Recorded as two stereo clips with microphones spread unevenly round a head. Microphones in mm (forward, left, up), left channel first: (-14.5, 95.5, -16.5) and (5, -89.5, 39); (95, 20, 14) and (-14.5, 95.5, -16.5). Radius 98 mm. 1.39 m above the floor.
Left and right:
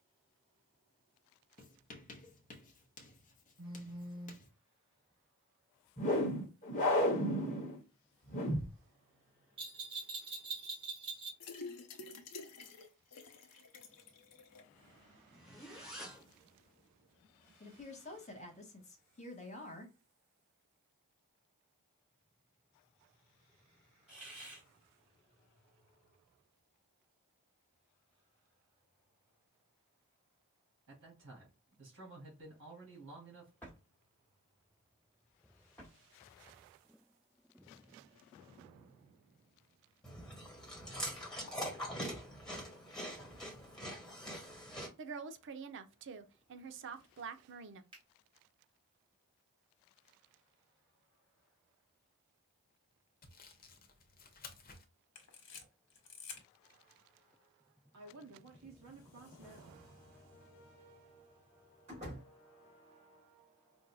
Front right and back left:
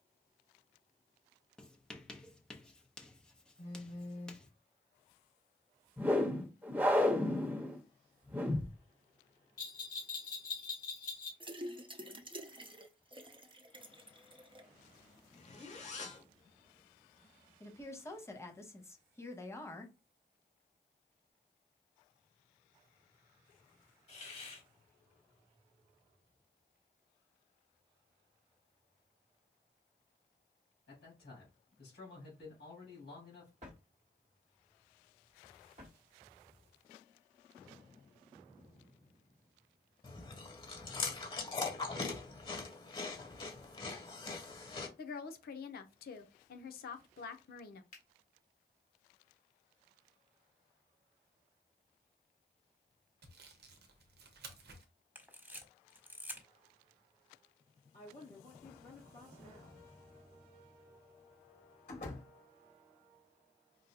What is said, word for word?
It appears so, said Athos, since here they are. At that time, the Nostromo had been already long enough. The girl was pretty enough, too, in her soft black merino. I wonder what he's run across now.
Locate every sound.
1.6 s writing: 35° left, 0.8 m
3.6 s a phone buzzing: 55° right, 2.5 m
6.0 s a whoosh: 50° left, 1.1 m
9.6 s a bell: 20° right, 2.5 m
11.4 s a splash: 90° left, 0.8 m
15.3 s a zipper: 5° left, 1.4 m
17.6 s a woman speaking: 35° left, 1.3 m
24.1 s a hiss: 5° right, 2.0 m
30.9 s a man speaking: 55° right, 3 m
33.6 s a drawer: 170° right, 1.1 m
40.0 s chewing: 5° right, 1.9 m
45.0 s a woman speaking: 50° right, 0.6 m
47.9 s a finger snap: 20° right, 1.9 m
53.2 s sawing: 145° left, 0.8 m
55.1 s a camera shutter: 60° left, 1.4 m
57.9 s a woman speaking: 95° right, 0.8 m
61.9 s a door slam: 30° right, 3 m